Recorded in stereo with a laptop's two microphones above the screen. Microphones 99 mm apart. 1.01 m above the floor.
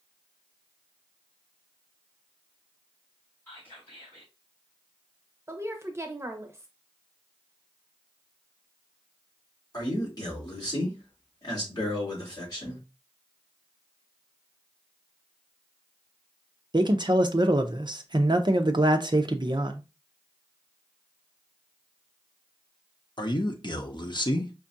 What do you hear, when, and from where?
3.5 s whispering: 20° left (ahead or behind), 2 m
5.5 s a woman speaking: 30° right (ahead or behind), 0.8 m
9.7 s a man speaking: 40° left (ahead or behind), 2 m
16.7 s a man speaking: 50° right (ahead or behind), 0.5 m
23.2 s a man speaking: 50° left (ahead or behind), 0.6 m